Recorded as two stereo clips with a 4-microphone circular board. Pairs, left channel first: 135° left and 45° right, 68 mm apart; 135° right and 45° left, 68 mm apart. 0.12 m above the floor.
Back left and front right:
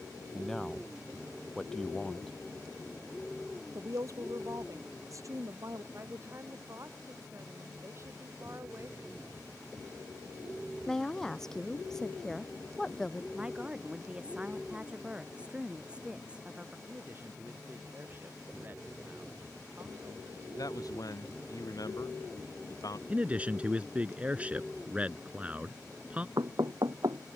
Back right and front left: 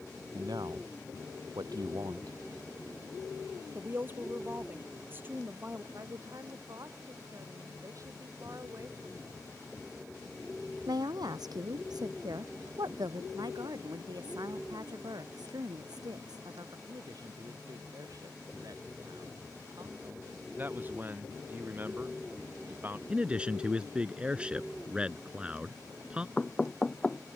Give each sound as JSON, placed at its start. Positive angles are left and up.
{"t": 0.3, "sound": "a man speaking", "azimuth_deg": 50}
{"t": 3.8, "sound": "a woman speaking", "azimuth_deg": -10}
{"t": 5.9, "sound": "a woman speaking", "azimuth_deg": 5}
{"t": 10.9, "sound": "a woman speaking", "azimuth_deg": 55}
{"t": 13.3, "sound": "a woman speaking", "azimuth_deg": 30}
{"t": 16.9, "sound": "a man speaking", "azimuth_deg": 15}
{"t": 20.6, "sound": "a man speaking", "azimuth_deg": 105}
{"t": 23.1, "sound": "a man speaking", "azimuth_deg": -5}
{"t": 26.4, "sound": "knocking", "azimuth_deg": -60}